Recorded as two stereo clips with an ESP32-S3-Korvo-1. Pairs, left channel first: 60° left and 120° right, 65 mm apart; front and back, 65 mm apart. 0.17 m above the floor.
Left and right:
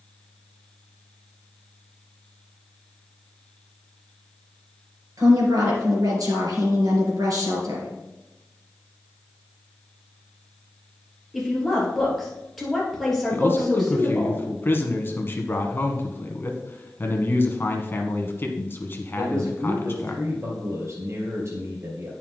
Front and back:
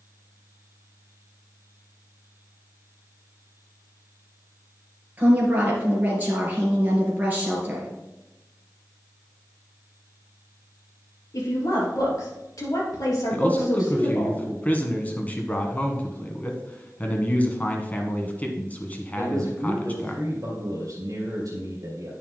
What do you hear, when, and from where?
5.2 s a woman speaking: 120° right, 3 m
11.3 s a woman speaking: 30° right, 3 m
13.3 s a man speaking: 45° left, 1.2 m
19.1 s a man speaking: 160° right, 3 m